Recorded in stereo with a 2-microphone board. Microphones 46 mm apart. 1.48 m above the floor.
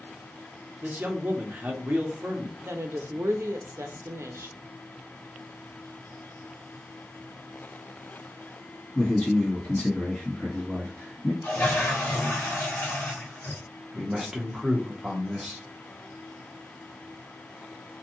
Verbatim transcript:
This young woman had real firmness. That it is worthy of estimation. With his usual consideration for his wife. We must improve upon this.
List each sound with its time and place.
0.8 s a man speaking: 35° right (ahead or behind), 0.8 m
2.6 s a woman speaking: 80° right, 0.5 m
8.9 s a man speaking: 35° left (ahead or behind), 1.8 m
11.4 s a toilet flushing: 50° left (ahead or behind), 1.4 m
13.9 s a man speaking: 5° right (ahead or behind), 0.9 m